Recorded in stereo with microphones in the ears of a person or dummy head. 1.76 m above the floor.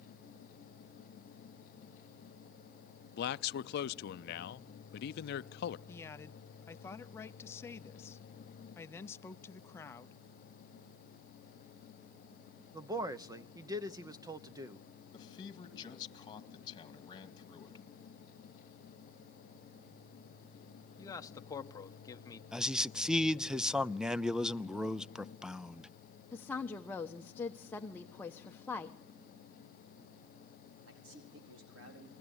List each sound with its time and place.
3.1 s a man speaking: 55° left (ahead or behind), 0.6 m
5.9 s a woman speaking: 15° left (ahead or behind), 0.8 m
12.7 s a man speaking: 15° right (ahead or behind), 0.8 m
15.1 s a man speaking: 25° left (ahead or behind), 2.5 m
21.0 s a man speaking: 15° left (ahead or behind), 1.0 m
22.5 s a man speaking: 5° right (ahead or behind), 0.6 m
26.3 s a woman speaking: 10° left (ahead or behind), 1.1 m
30.9 s a man speaking: 75° right (ahead or behind), 4.5 m